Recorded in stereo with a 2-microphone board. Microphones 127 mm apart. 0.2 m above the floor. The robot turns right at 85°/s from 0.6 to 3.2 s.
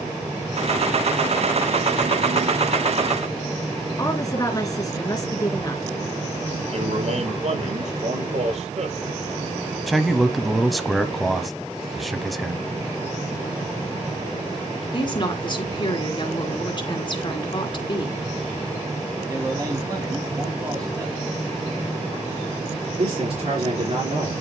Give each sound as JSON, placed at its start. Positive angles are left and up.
{"t": 4.0, "sound": "a woman speaking", "side_deg": 30, "distance_m": 2.0}
{"t": 6.7, "sound": "a man speaking", "side_deg": -65, "distance_m": 5.0}
{"t": 9.9, "sound": "a man speaking", "side_deg": 0, "distance_m": 1.1}
{"t": 14.9, "sound": "a woman speaking", "side_deg": 40, "distance_m": 2.5}
{"t": 19.3, "sound": "a man speaking", "side_deg": -30, "distance_m": 1.7}
{"t": 23.0, "sound": "a man speaking", "side_deg": -60, "distance_m": 4.0}